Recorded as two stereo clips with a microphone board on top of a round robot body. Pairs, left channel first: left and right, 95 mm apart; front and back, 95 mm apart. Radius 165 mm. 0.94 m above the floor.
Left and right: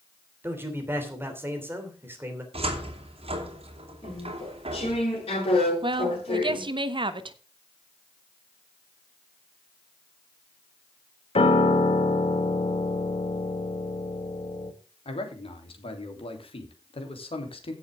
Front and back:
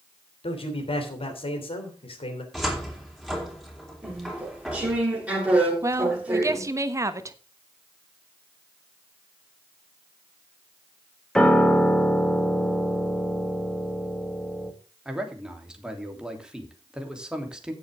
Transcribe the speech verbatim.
Don't you be bashful about saying so, exclaimed the... Chewing Emperor. Well, I guess you may have it. I recognized by the oblique feet that it was some extinct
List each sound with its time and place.
0.4 s a man speaking: 20° right, 3 m
2.5 s a cupboard door: 90° right, 3 m
4.0 s chewing: 105° left, 8.5 m
5.8 s a woman speaking: 120° right, 1.3 m
11.3 s a piano: 85° left, 1.9 m
15.1 s a man speaking: 100° left, 3 m